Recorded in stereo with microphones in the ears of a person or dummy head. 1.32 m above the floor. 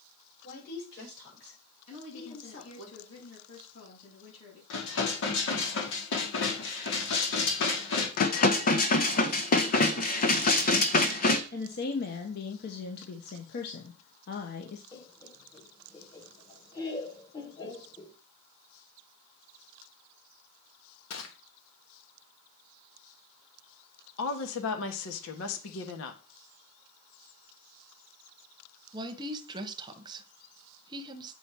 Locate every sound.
0.4 s a woman speaking: 65° left (ahead or behind), 6.5 m; by 2.9 s 80° left, 3.5 m
1.9 s a woman speaking: 45° left (ahead or behind), 6 m
4.7 s dishes clattering: 65° left (ahead or behind), 1.9 m
8.2 s dishes clattering: 45° left (ahead or behind), 0.6 m
11.5 s a woman speaking: 60° left (ahead or behind), 1.1 m
14.9 s laughter: 20° left (ahead or behind), 1.4 m
21.1 s crushing: 80° left, 1.3 m
24.2 s a woman speaking: 75° left (ahead or behind), 1.4 m
28.9 s a woman speaking: 20° right (ahead or behind), 0.9 m